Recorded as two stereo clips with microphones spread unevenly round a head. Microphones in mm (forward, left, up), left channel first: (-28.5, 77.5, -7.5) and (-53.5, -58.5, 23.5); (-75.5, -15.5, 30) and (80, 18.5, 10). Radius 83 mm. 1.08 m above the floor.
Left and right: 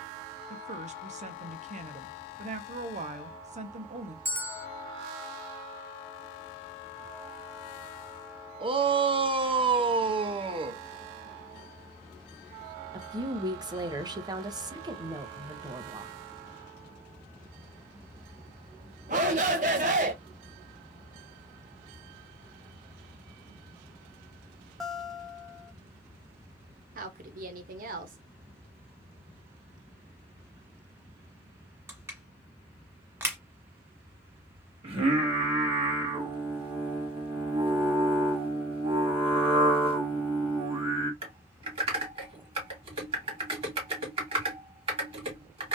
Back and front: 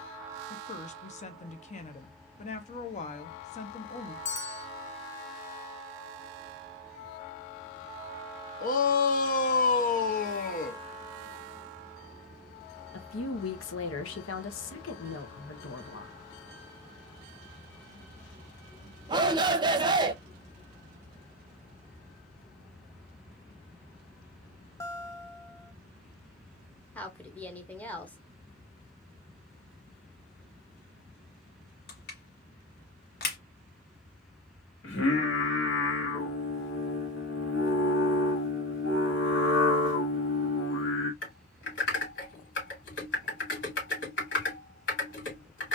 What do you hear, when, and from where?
0.5 s a woman speaking: 130° right, 0.7 m
4.2 s a bell: 155° right, 0.9 m
8.6 s a shout: 155° right, 0.7 m
12.9 s a woman speaking: 165° right, 0.8 m
19.1 s a shout: 50° right, 0.7 m
24.8 s a guitar: 155° right, 0.7 m
26.9 s a woman speaking: 85° right, 0.9 m
31.9 s crushing: 160° right, 1.7 m
34.8 s singing: 150° right, 1.5 m
41.2 s typing on a keyboard: 150° right, 2.5 m